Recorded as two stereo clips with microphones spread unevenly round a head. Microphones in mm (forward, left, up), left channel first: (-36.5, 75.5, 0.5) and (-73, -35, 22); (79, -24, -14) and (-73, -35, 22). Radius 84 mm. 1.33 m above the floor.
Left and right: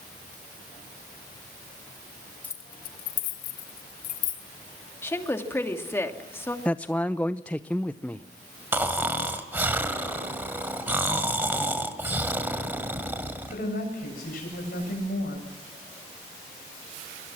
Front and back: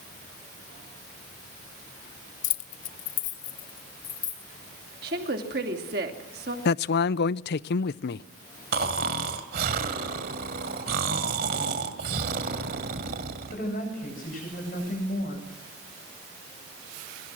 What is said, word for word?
Chick was pretty sick, so... That's why I'm going to take him with me. But in that case, he should have nothing more.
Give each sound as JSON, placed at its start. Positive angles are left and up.
{"t": 2.4, "sound": "keys jangling", "azimuth_deg": -15, "distance_m": 0.7}
{"t": 5.0, "sound": "a woman speaking", "azimuth_deg": 145, "distance_m": 2.5}
{"t": 6.7, "sound": "a man speaking", "azimuth_deg": -10, "distance_m": 0.6}
{"t": 8.7, "sound": "snoring", "azimuth_deg": -175, "distance_m": 2.0}
{"t": 13.5, "sound": "a woman speaking", "azimuth_deg": 55, "distance_m": 8.0}